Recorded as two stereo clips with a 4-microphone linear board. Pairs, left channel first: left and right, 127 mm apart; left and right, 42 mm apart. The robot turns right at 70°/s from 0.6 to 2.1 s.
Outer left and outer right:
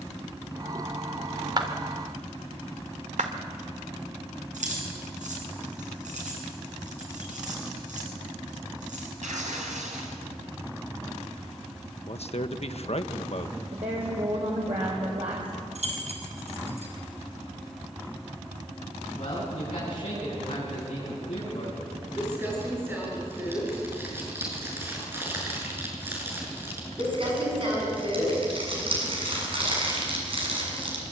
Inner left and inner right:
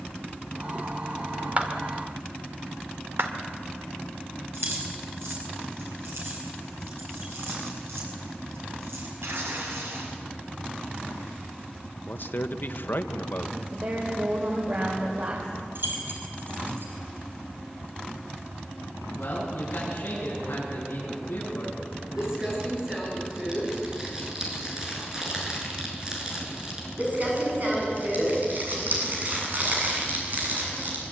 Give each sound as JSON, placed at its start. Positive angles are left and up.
{"t": 1.6, "sound": "a clap", "side_deg": -35, "distance_m": 2.5}
{"t": 4.5, "sound": "keys jangling", "side_deg": -75, "distance_m": 8.5}
{"t": 9.2, "sound": "tearing paper", "side_deg": -75, "distance_m": 6.0}
{"t": 12.1, "sound": "a man speaking", "side_deg": 55, "distance_m": 1.2}
{"t": 13.7, "sound": "a woman speaking", "side_deg": -55, "distance_m": 5.0}
{"t": 15.8, "sound": "keys jangling", "side_deg": -60, "distance_m": 6.0}
{"t": 19.2, "sound": "a man speaking", "side_deg": 40, "distance_m": 9.5}
{"t": 22.2, "sound": "crumpling", "side_deg": -15, "distance_m": 8.0}
{"t": 27.0, "sound": "crumpling", "side_deg": -45, "distance_m": 8.0}